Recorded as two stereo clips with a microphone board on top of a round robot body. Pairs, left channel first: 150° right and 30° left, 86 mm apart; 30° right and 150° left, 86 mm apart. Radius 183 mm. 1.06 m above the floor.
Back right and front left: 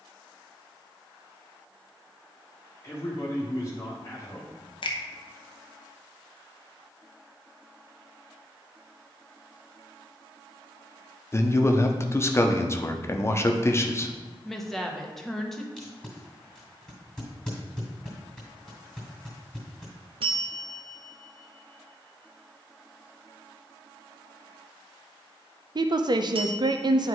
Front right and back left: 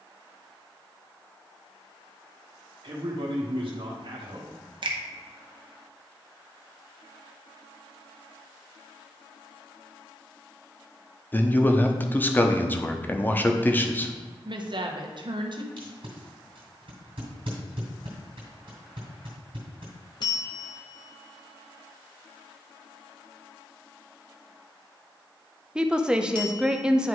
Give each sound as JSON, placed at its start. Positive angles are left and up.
{"t": 2.8, "sound": "a man speaking", "azimuth_deg": 150, "distance_m": 1.4}
{"t": 4.8, "sound": "a finger snap", "azimuth_deg": 180, "distance_m": 0.9}
{"t": 11.3, "sound": "a man speaking", "azimuth_deg": -95, "distance_m": 1.0}
{"t": 14.4, "sound": "a woman speaking", "azimuth_deg": 125, "distance_m": 1.3}
{"t": 15.8, "sound": "tape being pulled", "azimuth_deg": 125, "distance_m": 2.0}
{"t": 20.2, "sound": "a bell", "azimuth_deg": 10, "distance_m": 0.5}
{"t": 25.8, "sound": "a woman speaking", "azimuth_deg": 70, "distance_m": 0.6}